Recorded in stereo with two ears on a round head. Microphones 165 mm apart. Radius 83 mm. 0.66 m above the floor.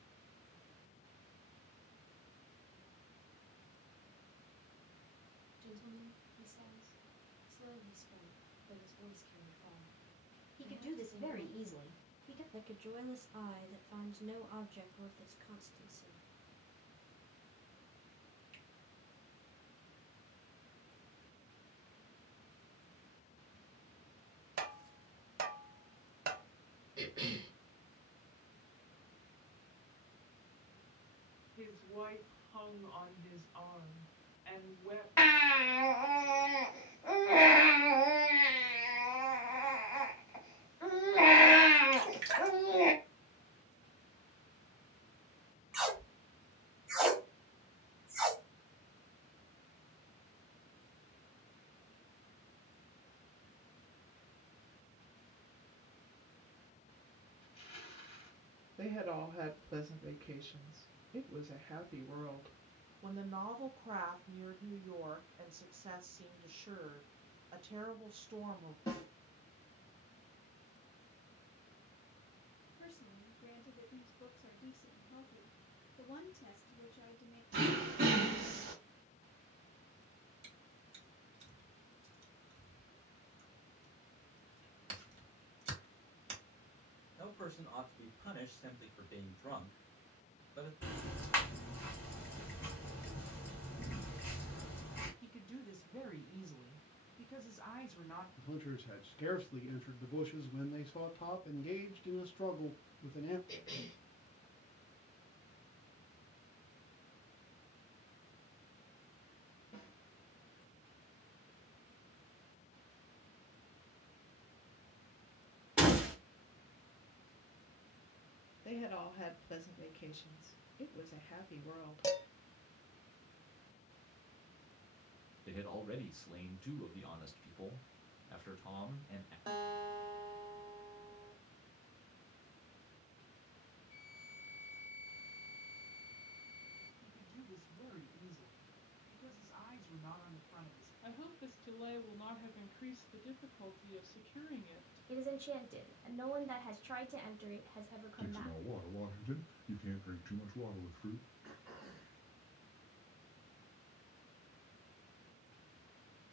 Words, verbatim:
Gentlemen, he says, slowly spoke, but his voice carried far. He could do this very easily. He kept like a joyless eye that finds no object worth its constancy. His wife hung on his arm and wept. They had all had pleasant vacations. It was a happy world. When the novel craft neared New York and success seemed assured, a terrible storm of... Personally, granted that these books are decent and healthy, the one test to which I demand... No person ought to be punished simply for being drunk, but it... He could do this very easily, because his eyes were not... The hunters had scarcely entered the bushes when they saw Top engaged in a struggle with an ant... They had all had pleasant vacations. It was a happy world. They had already slain two of the honest people, after Tom and... He could do this very easily, because his eyes were not on the front of his... I hope this delay will not have increased the difficulty of securing it. It is enchanted, and no one that has tried to enter it has ever come back. Take some more water, Washington. You can't drink too much water with fruit.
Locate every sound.
5.6 s a woman speaking: 50° right (ahead or behind), 1.5 m
10.6 s a woman speaking: 30° left (ahead or behind), 0.9 m
12.5 s a woman speaking: 35° right (ahead or behind), 0.7 m
18.5 s a finger snap: 55° right (ahead or behind), 0.9 m
24.6 s tapping: 50° right (ahead or behind), 0.5 m
27.0 s a cough: 25° right (ahead or behind), 0.9 m
31.6 s a woman speaking: 5° left (ahead or behind), 1.8 m
35.2 s a baby crying: 15° left (ahead or behind), 1.4 m
41.9 s dripping: 60° right (ahead or behind), 1.0 m
45.7 s tape being pulled: 5° right (ahead or behind), 0.6 m
57.4 s crushing: 35° left (ahead or behind), 1.3 m
58.8 s a woman speaking: 20° right (ahead or behind), 0.7 m
63.0 s a woman speaking: 30° right (ahead or behind), 0.6 m
68.9 s a snare drum: 20° left (ahead or behind), 1.7 m
72.8 s a woman speaking: 35° left (ahead or behind), 0.6 m
77.5 s throat clearing: 50° right (ahead or behind), 1.4 m
80.4 s chewing: 30° right (ahead or behind), 1.3 m
87.2 s a man speaking: 15° left (ahead or behind), 1.4 m
90.8 s ticking: 10° left (ahead or behind), 1.8 m
95.2 s a woman speaking: 5° left (ahead or behind), 1.1 m
98.4 s a man speaking: 30° left (ahead or behind), 0.5 m
103.5 s a cough: 20° left (ahead or behind), 1.0 m
109.7 s a snare drum: 30° left (ahead or behind), 0.7 m
115.8 s a door slam: 5° right (ahead or behind), 1.5 m
118.7 s a woman speaking: 40° left (ahead or behind), 0.6 m
122.0 s dishes clattering: 20° left (ahead or behind), 0.6 m
125.5 s a man speaking: 5° left (ahead or behind), 0.6 m
129.5 s a guitar: 25° right (ahead or behind), 0.9 m
133.9 s a flute: 30° left (ahead or behind), 0.6 m
137.0 s a woman speaking: 20° left (ahead or behind), 1.2 m
141.0 s a woman speaking: 30° left (ahead or behind), 0.6 m
145.1 s a woman speaking: 15° right (ahead or behind), 0.6 m
148.2 s a man speaking: 20° left (ahead or behind), 0.5 m
151.4 s throat clearing: centre (ahead or behind), 1.1 m